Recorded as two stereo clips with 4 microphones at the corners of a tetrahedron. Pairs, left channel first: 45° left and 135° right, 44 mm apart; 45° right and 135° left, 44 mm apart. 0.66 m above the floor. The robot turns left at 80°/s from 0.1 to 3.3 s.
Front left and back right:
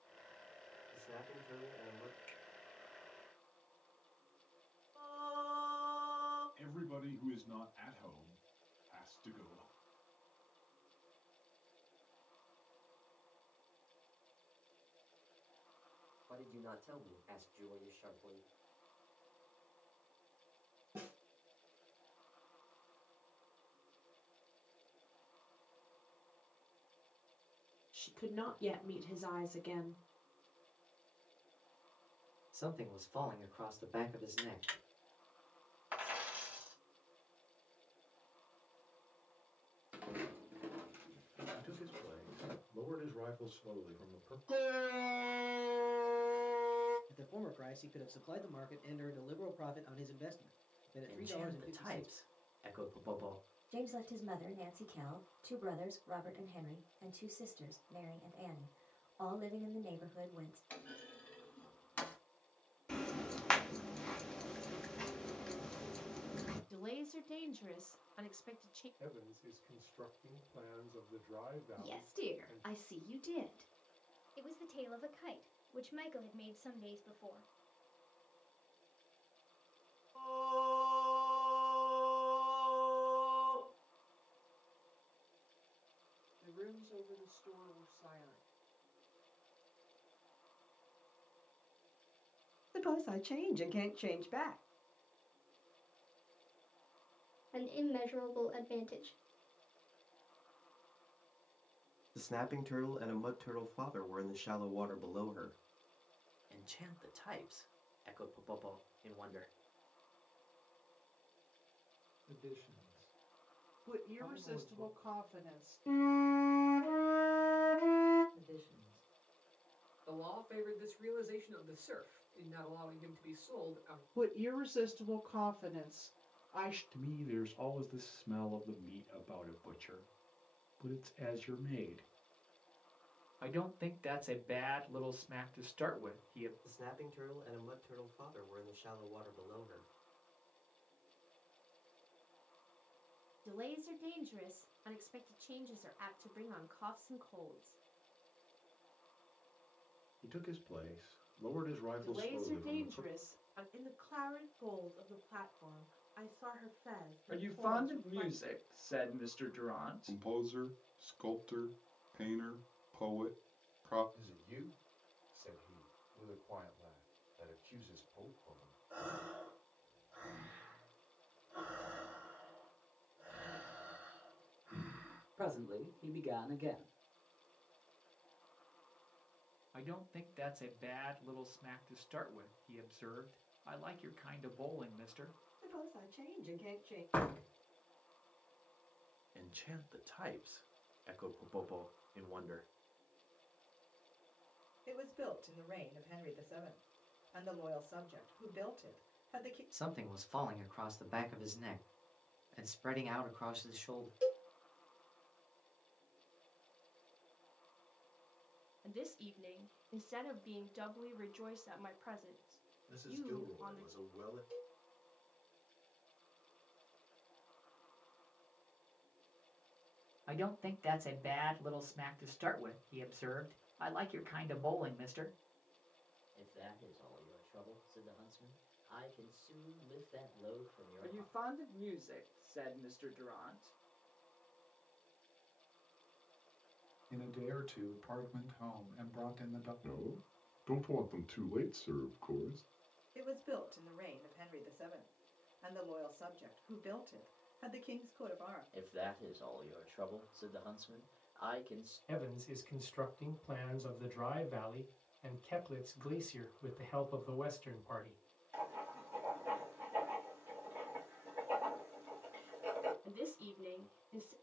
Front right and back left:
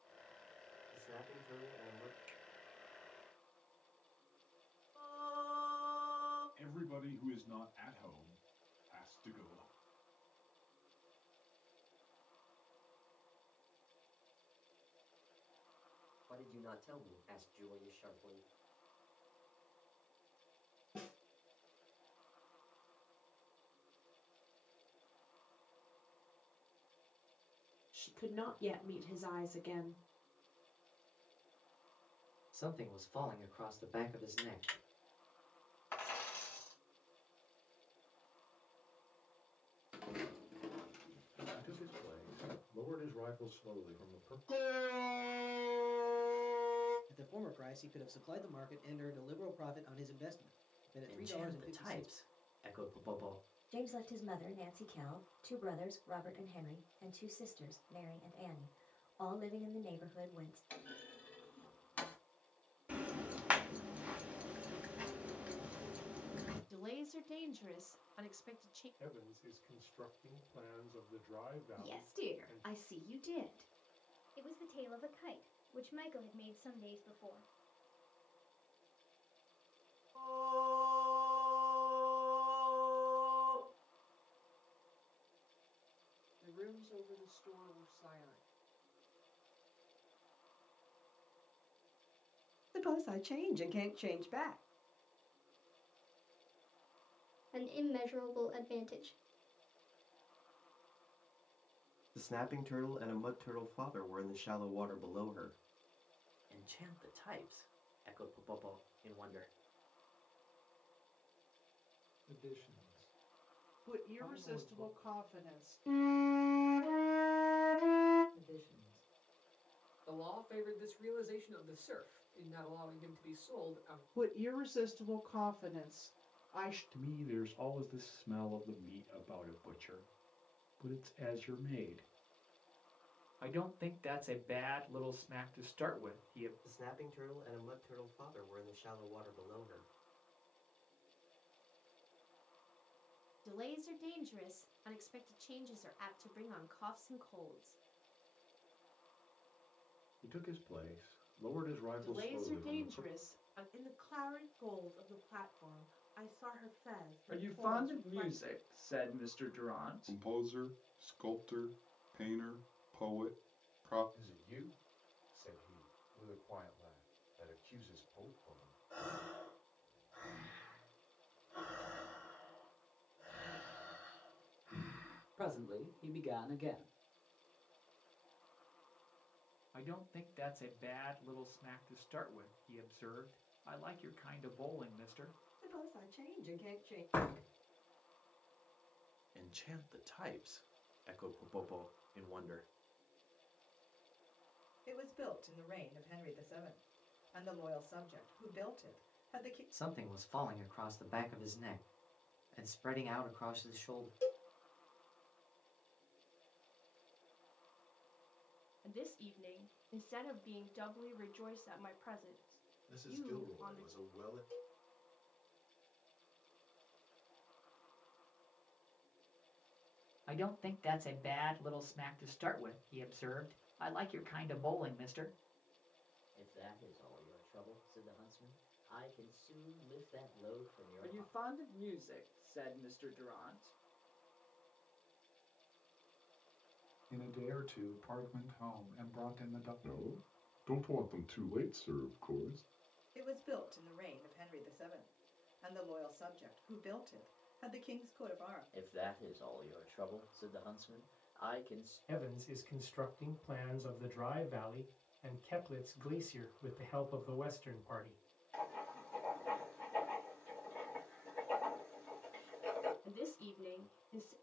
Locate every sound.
0.9 s a man speaking: 115° left, 1.5 m; by 2.2 s 15° left, 1.5 m
2.3 s a finger snap: 85° left, 0.9 m; by 2.4 s 75° left, 0.9 m
5.0 s singing: 105° right, 2 m
6.6 s a man speaking: 30° right, 1.1 m
16.3 s a man speaking: 125° right, 2 m
20.9 s a snare drum: 115° right, 2 m
27.9 s a woman speaking: straight ahead, 0.9 m
32.5 s a man speaking: 100° right, 1.8 m
34.4 s crushing: 85° right, 2.5 m
35.9 s a dropped coin: 80° right, 2.0 m
39.9 s footsteps: 170° right, 0.8 m; by 42.5 s 95° right, 1.9 m
41.5 s a man speaking: 60° right, 1.4 m
44.5 s a shout: 90° right, 1.0 m
47.1 s a man speaking: 30° left, 0.7 m
51.1 s a man speaking: 165° right, 0.8 m
53.7 s a woman speaking: 100° right, 1.5 m
60.7 s a clunk: straight ahead, 1.6 m
62.9 s ticking: 105° left, 0.7 m
66.7 s a woman speaking: 40° left, 0.5 m
69.0 s a man speaking: 100° right, 1.7 m
71.8 s a woman speaking: straight ahead, 1.1 m
74.4 s a woman speaking: 35° right, 0.7 m
80.2 s singing: 145° left, 0.6 m
86.4 s a woman speaking: 130° right, 1.7 m
92.7 s a woman speaking: 70° left, 0.5 m
97.5 s a woman speaking: 55° left, 0.8 m
102.2 s a man speaking: 20° right, 0.6 m
106.5 s a man speaking: 155° left, 0.7 m
112.3 s a man speaking: 110° right, 1.7 m
113.9 s a woman speaking: 150° right, 1.0 m
115.9 s a flute: 35° left, 0.7 m
118.3 s a man speaking: 85° right, 2 m
120.1 s a man speaking: 85° right, 2 m
124.2 s a woman speaking: 125° right, 1.0 m
126.9 s a man speaking: straight ahead, 0.8 m
133.4 s a man speaking: 170° left, 0.8 m
136.6 s a man speaking: 110° right, 2 m
143.4 s a woman speaking: 130° right, 0.6 m
150.2 s a man speaking: 35° right, 1.2 m
152.0 s a woman speaking: 130° right, 1.9 m
153.7 s a woman speaking: 165° right, 1.0 m
157.3 s a woman speaking: 5° left, 1.0 m
160.1 s a man speaking: 175° left, 0.7 m
164.1 s a man speaking: 90° right, 2 m
168.9 s a gasp: 95° right, 1.8 m
175.4 s a man speaking: 125° right, 1.7 m
179.7 s a man speaking: 65° right, 0.8 m
185.6 s a woman speaking: 95° right, 2.5 m
187.1 s a door slam: 5° right, 0.7 m
189.3 s a man speaking: 160° right, 0.6 m
194.9 s a woman speaking: 105° right, 2.0 m
199.7 s a man speaking: 60° right, 0.9 m
204.2 s a cowbell: 75° right, 0.9 m
208.8 s a woman speaking: 65° right, 0.7 m
212.9 s a man speaking: 115° right, 1.8 m
214.5 s a cowbell: 75° right, 1.5 m
220.3 s a man speaking: 105° right, 1.3 m
226.3 s a man speaking: 60° right, 1.5 m
231.0 s a woman speaking: 80° right, 1.2 m
237.1 s a man speaking: 35° right, 1.6 m
239.8 s a man speaking: straight ahead, 1.0 m
243.2 s a woman speaking: 155° right, 1.3 m
248.7 s a man speaking: 80° right, 1.4 m
252.1 s a man speaking: 5° right, 1.7 m
258.5 s writing: 100° right, 1.9 m
263.0 s a woman speaking: 85° right, 2.5 m